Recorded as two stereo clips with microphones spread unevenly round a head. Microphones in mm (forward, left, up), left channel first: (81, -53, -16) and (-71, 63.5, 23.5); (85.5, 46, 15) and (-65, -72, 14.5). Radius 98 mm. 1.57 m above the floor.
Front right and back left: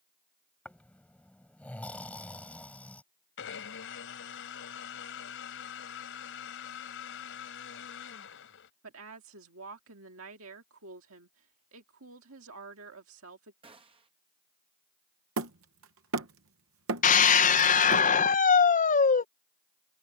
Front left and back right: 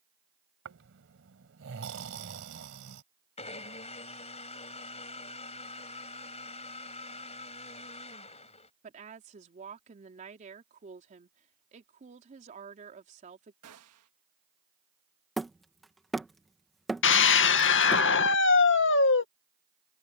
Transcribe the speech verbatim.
But as his walk in the night air cooled him, it cooled his ardor of self.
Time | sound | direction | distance
0.7 | snoring | 125° right | ?
3.4 | a blender | 15° right | ?
8.8 | a woman speaking | 160° left | ?
13.6 | a gunshot | 155° right | ?
15.4 | hammering | 130° left | ?
17.0 | a scream | 10° left | ?